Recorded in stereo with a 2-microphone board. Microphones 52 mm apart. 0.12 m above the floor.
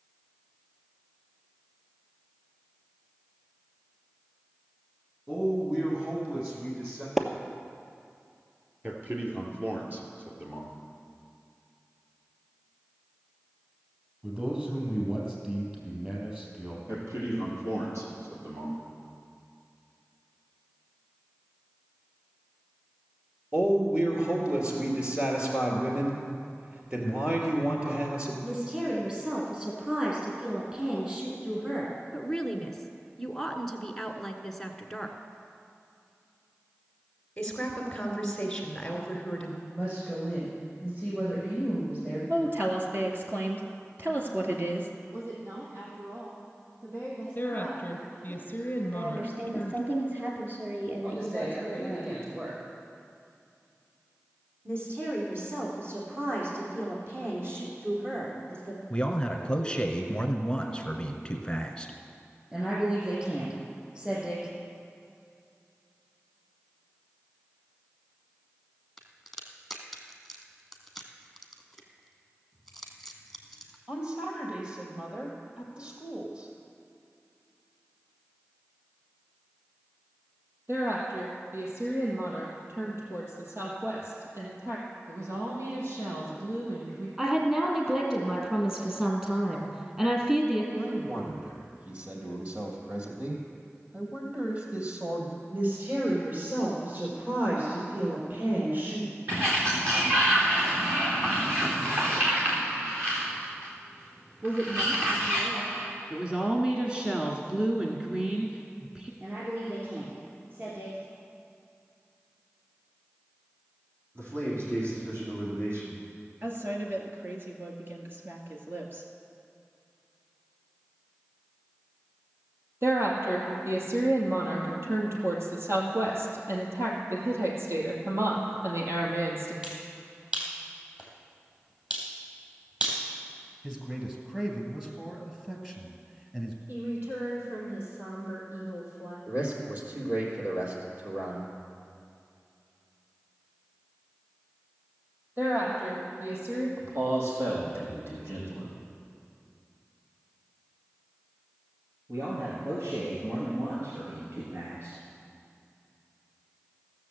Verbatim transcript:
Oh, we're hopeless, we dissented. Have pity on Florence, said the monk. For those whom we once deemed to be men of skill. Have pity on Florence, said the monk. Oh, we're hopeless, we dissatisfied women. Then why do you want to have us at Miss Terry herself was surprised to feel a pang shoot through her. But really, miss, you oughtn't to be out like this after dark. A scrap of conversation I overheard in Must go in and see whether anyone was there. Oh, tell us, they exclaimed. Tell us what it is. Was it not, after all, the very best Thereafter, the Assyrian monarch I understand that something has happened, Suri, and that you want to go and get to work. Miss Terry herself was surprised to feel a pang shoot through her as the We all had a close shave more than once for being too fast. And I believe they can't, said Dick. On Saturday, said Mother, at the schools. Thereafter, the Assyrian monarch turned towards the southwest and attacked. It was all made of shells, blue and green. I had now neglected my promise for some time, and I fear the... I wonder, he said to himself presently, I wonder if this song... Miss Terry herself was surprised to feel a pang shoot. Was it not, after all? It was all made of shells, blue and green. And, and I believe they can't, said Dick. The flames gave sufficient illumination. At sight of it, the crazy boy began to smack his lips. Thereafter, the Assyrian monarch turned towards the southwest and attacked the Hittite state of Hamath and the Aramean state. His greatest craving was for affection, and his... He returned from his somber, evil flight. The risk was too great for the rest to run. Thereafter, the Assyrian... The pause fell between the two gentlemen. We all had a close shave more than once for being too fast.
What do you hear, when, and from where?
5.3 s a man speaking: 25° right (ahead or behind), 5 m; by 7.1 s 40° right (ahead or behind), 4.5 m
7.2 s a splash: centre (ahead or behind), 1.0 m
8.8 s a man speaking: 40° right (ahead or behind), 2.5 m
14.2 s a man speaking: 25° right (ahead or behind), 3.5 m
16.9 s a man speaking: 65° right (ahead or behind), 4 m
23.5 s a man speaking: 25° right (ahead or behind), 2.5 m
28.4 s a woman speaking: 20° right (ahead or behind), 4 m
32.1 s a woman speaking: 5° left (ahead or behind), 1.1 m
37.4 s a woman speaking: 15° left (ahead or behind), 2 m
39.6 s a woman speaking: 35° right (ahead or behind), 4.5 m
42.3 s a woman speaking: 45° right (ahead or behind), 2 m
45.1 s a woman speaking: 70° right (ahead or behind), 4.5 m
47.4 s a woman speaking: 35° left (ahead or behind), 1.9 m
48.9 s a woman speaking: 40° right (ahead or behind), 2 m
51.0 s a man speaking: 35° right (ahead or behind), 5 m
54.6 s a woman speaking: 50° right (ahead or behind), 4.5 m
58.9 s a man speaking: 20° left (ahead or behind), 1.1 m
62.5 s a woman speaking: 20° right (ahead or behind), 5.5 m
69.0 s a crack: 5° right (ahead or behind), 1.5 m
73.9 s a woman speaking: 30° right (ahead or behind), 3 m
80.7 s a woman speaking: 55° right (ahead or behind), 3.5 m
85.1 s a woman speaking: 70° right (ahead or behind), 5.5 m
87.2 s a woman speaking: 15° right (ahead or behind), 3 m
90.8 s a man speaking: 35° right (ahead or behind), 3 m
95.5 s a woman speaking: 40° right (ahead or behind), 3.5 m
99.3 s a sliding door: 45° right (ahead or behind), 3.5 m
104.4 s a woman speaking: 45° right (ahead or behind), 2 m
106.1 s a woman speaking: 20° right (ahead or behind), 1.3 m
109.2 s a woman speaking: 45° right (ahead or behind), 3 m
114.2 s a man speaking: 60° right (ahead or behind), 5 m
116.4 s a woman speaking: 50° right (ahead or behind), 2 m
122.8 s a woman speaking: 60° right (ahead or behind), 2.5 m
129.6 s a finger snap: 25° right (ahead or behind), 3 m
133.6 s a man speaking: 15° right (ahead or behind), 2.5 m
136.7 s a woman speaking: 50° right (ahead or behind), 4.5 m
139.3 s a man speaking: 40° right (ahead or behind), 3 m
145.4 s a woman speaking: 50° right (ahead or behind), 5 m
146.8 s a man speaking: 60° right (ahead or behind), 4.5 m
152.1 s a man speaking: 60° right (ahead or behind), 3 m